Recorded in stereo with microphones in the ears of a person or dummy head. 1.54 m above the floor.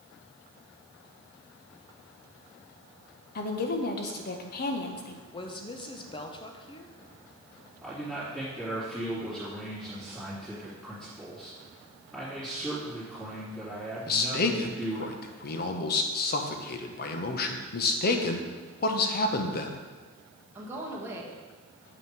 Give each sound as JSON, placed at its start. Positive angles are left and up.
{"t": 3.4, "sound": "a woman speaking", "side_deg": 50, "distance_m": 1.0}
{"t": 5.3, "sound": "a woman speaking", "side_deg": 25, "distance_m": 0.9}
{"t": 7.8, "sound": "a man speaking", "side_deg": 0, "distance_m": 3.0}
{"t": 14.1, "sound": "a man speaking", "side_deg": 50, "distance_m": 1.0}
{"t": 20.6, "sound": "a woman speaking", "side_deg": -15, "distance_m": 1.6}